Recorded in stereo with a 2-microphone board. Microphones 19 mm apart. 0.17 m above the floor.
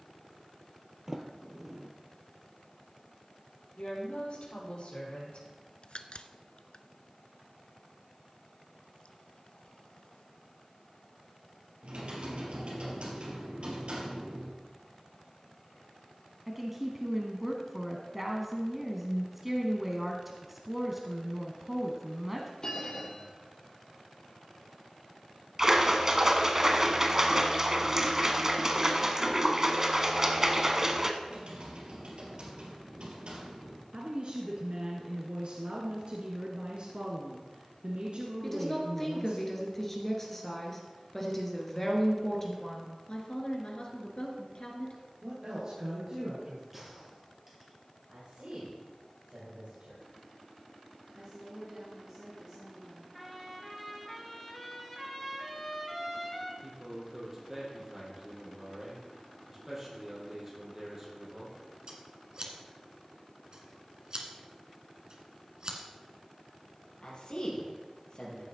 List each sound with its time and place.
1.1 s a sliding door: 20° right (ahead or behind), 1.2 m
3.8 s a woman speaking: 65° left (ahead or behind), 5.5 m
5.8 s a crack: 65° left (ahead or behind), 0.6 m
11.8 s typing on a keyboard: 65° right (ahead or behind), 3.5 m
16.5 s a woman speaking: 10° right (ahead or behind), 1.1 m
22.6 s a bell: 35° left (ahead or behind), 2.5 m
25.6 s a splash: 25° right (ahead or behind), 1.1 m
31.2 s typing on a keyboard: 55° right (ahead or behind), 3 m
33.9 s a woman speaking: 55° right (ahead or behind), 1.7 m
38.4 s a woman speaking: 15° left (ahead or behind), 3 m
43.1 s a woman speaking: 50° left (ahead or behind), 3 m
45.2 s a woman speaking: 40° right (ahead or behind), 5.5 m
46.7 s a gunshot: 15° right (ahead or behind), 4.5 m
48.1 s a woman speaking: 75° right (ahead or behind), 5.5 m
51.1 s a woman speaking: 30° right (ahead or behind), 2.5 m
53.1 s a trumpet: 5° left (ahead or behind), 2.5 m
56.6 s a man speaking: 20° right (ahead or behind), 5.5 m
61.9 s scissors: 40° right (ahead or behind), 1.9 m
67.0 s a woman speaking: 50° left (ahead or behind), 4.5 m